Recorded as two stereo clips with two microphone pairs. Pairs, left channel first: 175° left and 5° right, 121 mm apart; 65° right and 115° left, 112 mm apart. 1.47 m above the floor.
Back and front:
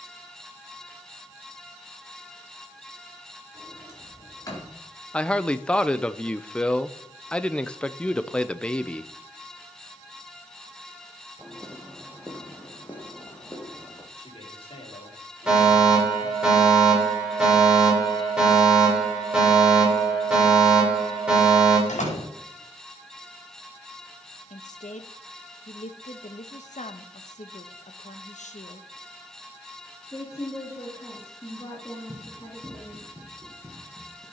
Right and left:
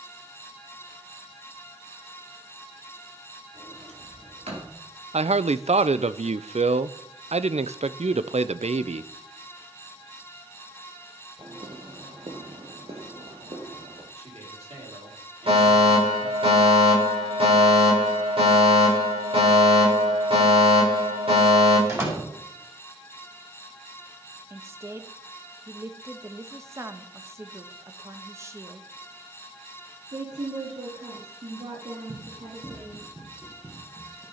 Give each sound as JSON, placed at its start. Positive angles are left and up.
{"t": 3.5, "sound": "a sliding door", "azimuth_deg": 115, "distance_m": 4.0}
{"t": 5.1, "sound": "a man speaking", "azimuth_deg": 95, "distance_m": 0.6}
{"t": 11.4, "sound": "footsteps", "azimuth_deg": 90, "distance_m": 2.0}
{"t": 14.2, "sound": "a man speaking", "azimuth_deg": 135, "distance_m": 4.0}
{"t": 15.5, "sound": "a fire alarm", "azimuth_deg": 80, "distance_m": 7.5}
{"t": 21.9, "sound": "a door slam", "azimuth_deg": 175, "distance_m": 5.5}
{"t": 24.5, "sound": "a woman speaking", "azimuth_deg": 175, "distance_m": 1.3}
{"t": 30.1, "sound": "a woman speaking", "azimuth_deg": 110, "distance_m": 3.0}
{"t": 32.1, "sound": "running footsteps", "azimuth_deg": 65, "distance_m": 3.5}